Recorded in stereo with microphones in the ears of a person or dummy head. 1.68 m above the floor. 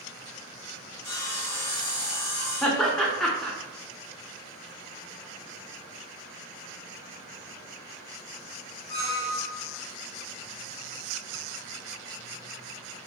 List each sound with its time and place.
1.0 s sawing: 15° left (ahead or behind), 0.7 m
2.6 s laughter: 5° left (ahead or behind), 0.6 m
8.9 s a squeak: 45° right (ahead or behind), 1.7 m